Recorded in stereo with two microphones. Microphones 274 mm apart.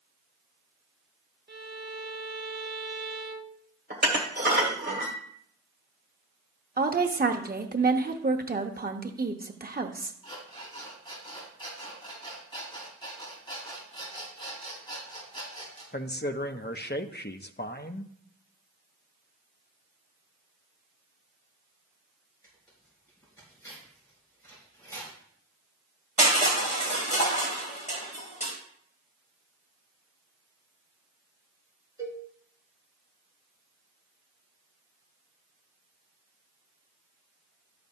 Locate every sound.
1.5 s a violin: 35° right (ahead or behind), 0.6 m
3.9 s dishes clattering: 40° right (ahead or behind), 1.7 m
6.8 s a woman speaking: 35° right (ahead or behind), 0.8 m
10.2 s an alarm clock: 15° left (ahead or behind), 4 m
15.9 s a man speaking: 40° left (ahead or behind), 0.6 m
22.4 s tearing paper: 5° left (ahead or behind), 4 m
26.2 s crushing: 25° left (ahead or behind), 3 m
32.0 s a cowbell: 10° right (ahead or behind), 1.4 m